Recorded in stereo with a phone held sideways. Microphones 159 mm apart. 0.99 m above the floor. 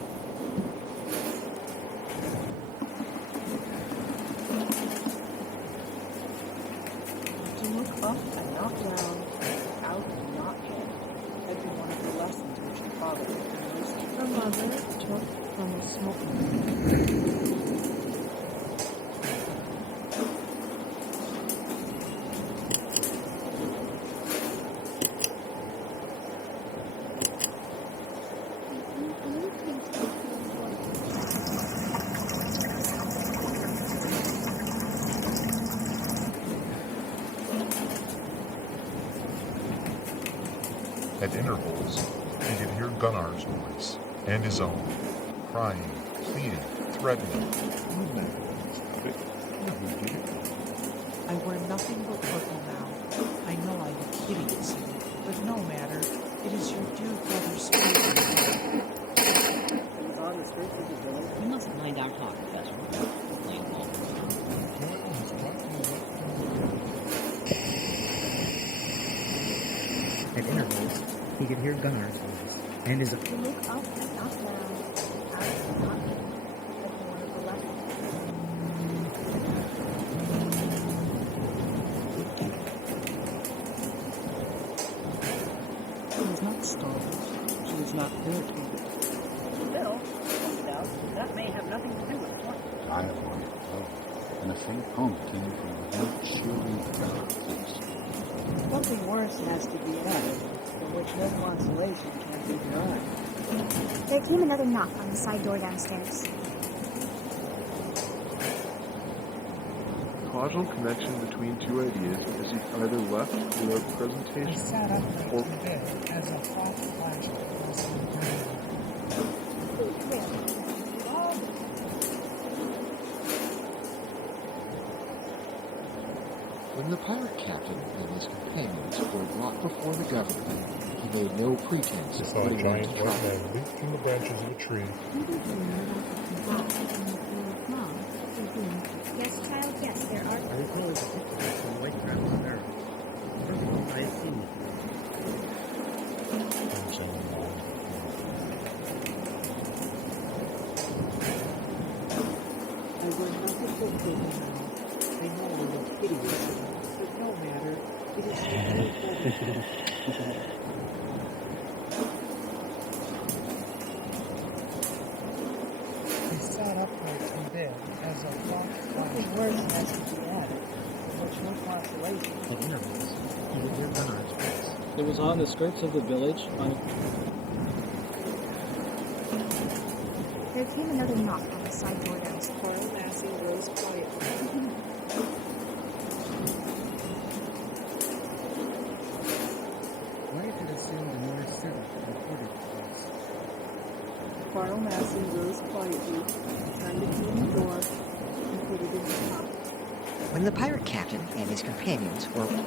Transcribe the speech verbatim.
Look up and not down, out and not in. Had been one of the lessons which her father had used. Her mother took from a smoking. At intervals, he could hear Gunnar's voice, and his own, crying, pleading, threatening. I wear nothing but purple now. I know I look hideous, but no matter. It is your dear brother's spirit. You mustn't mind our talk, Professor. At intervals, he could hear Gunnar's voice, and his own. To look up and not down, out and not in, as one of the lessons. She was not startled. She was not irritated. Still, pointed out, that may have nothing to do with the point. I have one. Oh, and the faint hum came from without cheering darkness. Something worse has to be added, for which no consolation can be derived. There came another knock on the side door downstairs. Causal connection between two ideas is either left without presentation. I sat up or in bed as a thought flashed across my brain. When the pirate captain and his companions were brought before the governor, he made no pretense of putting them to trial. A giant white man leaped from the branches of a tree. Yes, child, yes, there are. I recall as a picture from white crabs on earth. Perfectly, I have seen it. I wear nothing but purple now. I know I look hideous, but no matter. It is beautiful. I sat upright in bed as a thought. Something worse has to be added, which no consolation. At intervals, he would hear Gunnar's voice. It was on the skirts of the village. On There came another knock on the side door downstairs. Carl Massey rose quietly. Assumed another servant reported to us. Carl Massey rose quietly, turned the key in the door, and put it in his pocket. When the pirate captain and his companions were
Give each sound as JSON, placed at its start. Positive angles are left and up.
{"t": 0.6, "sound": "a thud", "side_deg": -70}
{"t": 2.8, "sound": "tapping", "side_deg": 55}
{"t": 7.6, "sound": "a woman speaking", "side_deg": 40}
{"t": 14.2, "sound": "a woman speaking", "side_deg": -35}
{"t": 16.2, "sound": "a whoosh", "side_deg": 80}
{"t": 22.7, "sound": "a camera shutter", "side_deg": 55}
{"t": 28.7, "sound": "a woman speaking", "side_deg": -30}
{"t": 31.1, "sound": "dripping", "side_deg": 20}
{"t": 41.2, "sound": "a man speaking", "side_deg": -5}
{"t": 47.9, "sound": "a man speaking", "side_deg": 65}
{"t": 51.3, "sound": "a woman speaking", "side_deg": 0}
{"t": 57.6, "sound": "a gunshot", "side_deg": -70}
{"t": 60.0, "sound": "a man speaking", "side_deg": -15}
{"t": 61.4, "sound": "a man speaking", "side_deg": -40}
{"t": 64.8, "sound": "a man speaking", "side_deg": 85}
{"t": 67.5, "sound": "a running tap", "side_deg": 70}
{"t": 70.3, "sound": "a man speaking", "side_deg": 70}
{"t": 73.3, "sound": "a woman speaking", "side_deg": 30}
{"t": 78.1, "sound": "a phone buzzing", "side_deg": 25}
{"t": 82.4, "sound": "a door slam", "side_deg": 40}
{"t": 86.2, "sound": "a woman speaking", "side_deg": -40}
{"t": 89.7, "sound": "a man speaking", "side_deg": -10}
{"t": 92.7, "sound": "a man speaking", "side_deg": 30}
{"t": 98.7, "sound": "a man speaking", "side_deg": 45}
{"t": 104.1, "sound": "a woman speaking", "side_deg": -20}
{"t": 110.2, "sound": "a man speaking", "side_deg": -10}
{"t": 114.4, "sound": "a woman speaking", "side_deg": 70}
{"t": 119.8, "sound": "a woman speaking", "side_deg": 60}
{"t": 126.8, "sound": "a man speaking", "side_deg": -30}
{"t": 132.2, "sound": "a man speaking", "side_deg": 60}
{"t": 135.1, "sound": "a woman speaking", "side_deg": 30}
{"t": 139.2, "sound": "a woman speaking", "side_deg": -60}
{"t": 140.5, "sound": "a man speaking", "side_deg": 85}
{"t": 146.7, "sound": "a man speaking", "side_deg": 35}
{"t": 153.0, "sound": "a woman speaking", "side_deg": 80}
{"t": 158.3, "sound": "laughter", "side_deg": -55}
{"t": 159.9, "sound": "a microwave", "side_deg": -70}
{"t": 166.3, "sound": "a woman speaking", "side_deg": -75}
{"t": 169.0, "sound": "a man speaking", "side_deg": -50}
{"t": 172.5, "sound": "a man speaking", "side_deg": 30}
{"t": 175.0, "sound": "a man speaking", "side_deg": 35}
{"t": 180.5, "sound": "a woman speaking", "side_deg": 20}
{"t": 182.6, "sound": "a woman speaking", "side_deg": -60}
{"t": 184.3, "sound": "a giggle", "side_deg": 85}
{"t": 190.3, "sound": "a man speaking", "side_deg": 80}
{"t": 194.5, "sound": "a woman speaking", "side_deg": -20}
{"t": 200.3, "sound": "a man speaking", "side_deg": 5}